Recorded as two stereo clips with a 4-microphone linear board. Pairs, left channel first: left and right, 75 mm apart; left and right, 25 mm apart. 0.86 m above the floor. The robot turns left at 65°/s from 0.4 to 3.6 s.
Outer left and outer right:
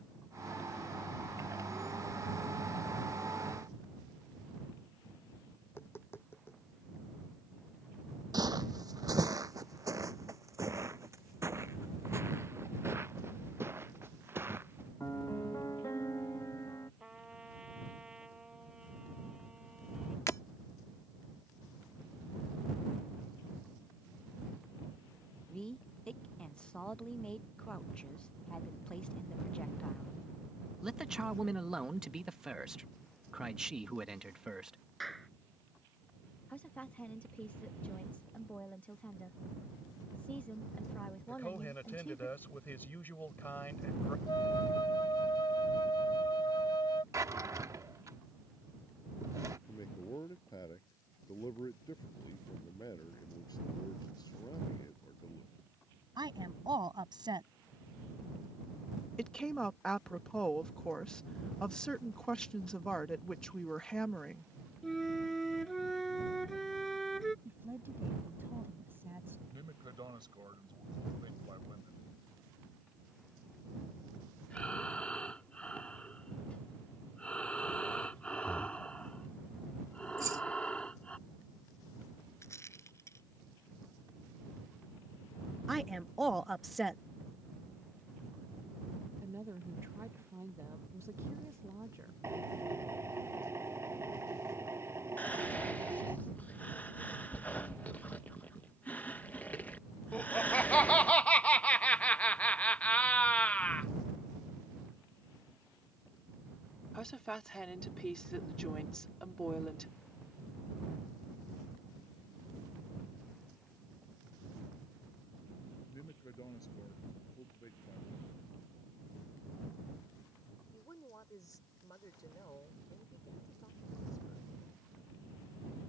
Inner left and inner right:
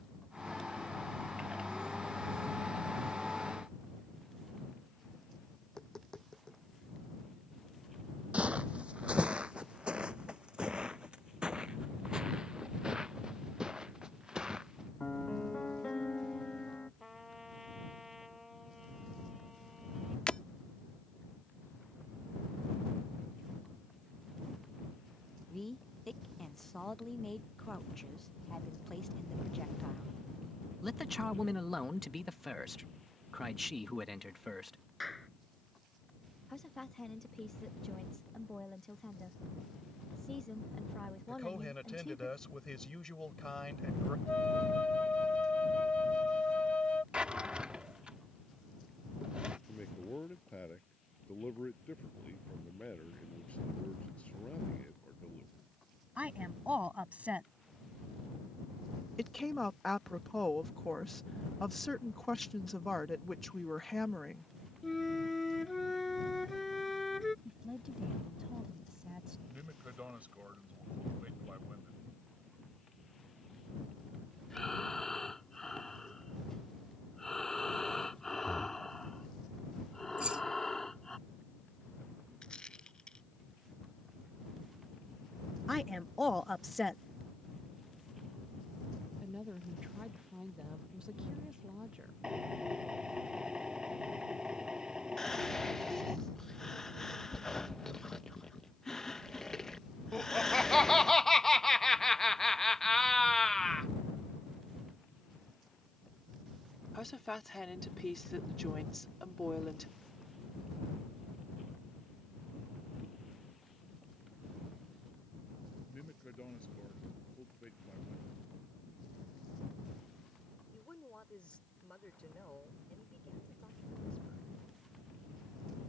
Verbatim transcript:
Three thick and solidly made crouches had been placed in the projectile. "Let the charwoman alone to be the first," cried she who had entered first. Cut a fat hen into pieces at the joints and boil until tender. Season and fry with one onion. The Kohen attended us with his usual kind and great. To make the word of paddock, deliver it differently from the manner in which the words surrounding it are delivered. I am all upset. It came up apropos, of course, of certain questions of art at which we were hammering. He fled to David and told him the sad story. Mimic Adonis gardens were cultivated by women. I am all upset. Another who tried to find them was a curious lodger. Cut a fat hen into pieces at the joints and boil until... Mimic Adonis garden cultivated by women. He wouldn't want his mother to know, and he began to talk to her.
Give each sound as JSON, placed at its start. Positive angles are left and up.
{"t": 5.6, "sound": "tapping", "side_deg": 30}
{"t": 8.3, "sound": "footsteps", "side_deg": -65}
{"t": 15.0, "sound": "a piano", "side_deg": 45}
{"t": 17.0, "sound": "a trumpet", "side_deg": -10}
{"t": 20.3, "sound": "breaking glass", "side_deg": 40}
{"t": 25.5, "sound": "a woman speaking", "side_deg": 15}
{"t": 30.8, "sound": "a man speaking", "side_deg": -10}
{"t": 35.0, "sound": "a clap", "side_deg": 0}
{"t": 36.5, "sound": "a woman speaking", "side_deg": 20}
{"t": 41.3, "sound": "a man speaking", "side_deg": 25}
{"t": 44.3, "sound": "a flute", "side_deg": 65}
{"t": 47.1, "sound": "a drawer", "side_deg": -45}
{"t": 49.7, "sound": "a man speaking", "side_deg": 60}
{"t": 56.2, "sound": "a woman speaking", "side_deg": -70}
{"t": 59.2, "sound": "a woman speaking", "side_deg": 10}
{"t": 64.8, "sound": "a flute", "side_deg": 5}
{"t": 67.5, "sound": "a woman speaking", "side_deg": -30}
{"t": 69.5, "sound": "a man speaking", "side_deg": -80}
{"t": 74.5, "sound": "breathing", "side_deg": 15}
{"t": 80.2, "sound": "keys jangling", "side_deg": -50}
{"t": 82.4, "sound": "a rattle", "side_deg": 40}
{"t": 85.7, "sound": "a woman speaking", "side_deg": 0}
{"t": 89.2, "sound": "a woman speaking", "side_deg": -35}
{"t": 92.2, "sound": "a drill", "side_deg": -35}
{"t": 95.2, "sound": "whispering", "side_deg": 20}
{"t": 100.1, "sound": "laughter", "side_deg": 20}
{"t": 106.9, "sound": "a woman speaking", "side_deg": 10}
{"t": 115.9, "sound": "a man speaking", "side_deg": 55}
{"t": 120.7, "sound": "a woman speaking", "side_deg": 55}